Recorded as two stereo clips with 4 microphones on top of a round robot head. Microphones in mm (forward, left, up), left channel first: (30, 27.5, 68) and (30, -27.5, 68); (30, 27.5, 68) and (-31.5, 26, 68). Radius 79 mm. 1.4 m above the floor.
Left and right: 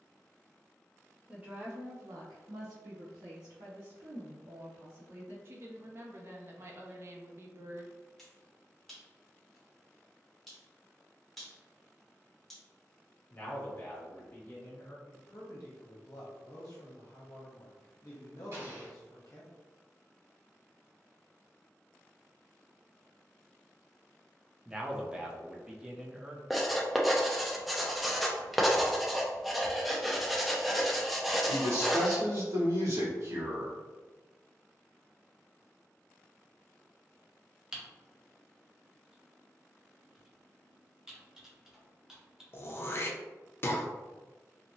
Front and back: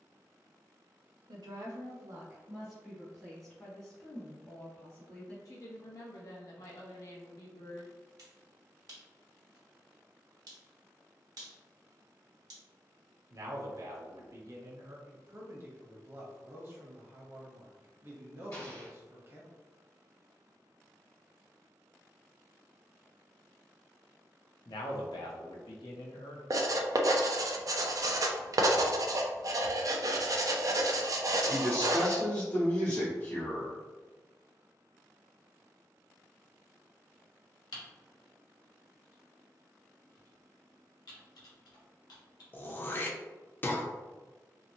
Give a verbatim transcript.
The driver of luck must be replaced by the spoon, or possibly that she didn't remember then that my other name would be Bird. Now the battle would begin in earnest. The perpendicular bluff rose from the high water mark, leaving no visuals or camera. Now the battle would begin in earnest. He discusses the music cure.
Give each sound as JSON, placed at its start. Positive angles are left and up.
{"t": 1.3, "sound": "a woman speaking", "azimuth_deg": -160, "distance_m": 0.7}
{"t": 5.5, "sound": "a woman speaking", "azimuth_deg": -40, "distance_m": 0.7}
{"t": 8.2, "sound": "a finger snap", "azimuth_deg": 180, "distance_m": 1.0}
{"t": 13.3, "sound": "a man speaking", "azimuth_deg": 150, "distance_m": 0.8}
{"t": 15.1, "sound": "a man speaking", "azimuth_deg": 130, "distance_m": 0.9}
{"t": 18.5, "sound": "an explosion", "azimuth_deg": -60, "distance_m": 1.8}
{"t": 24.6, "sound": "a man speaking", "azimuth_deg": -15, "distance_m": 0.5}
{"t": 26.5, "sound": "writing", "azimuth_deg": 180, "distance_m": 0.5}
{"t": 31.5, "sound": "a man speaking", "azimuth_deg": -60, "distance_m": 1.5}
{"t": 37.7, "sound": "typing on a keyboard", "azimuth_deg": -10, "distance_m": 0.9}
{"t": 42.5, "sound": "throat clearing", "azimuth_deg": 50, "distance_m": 0.6}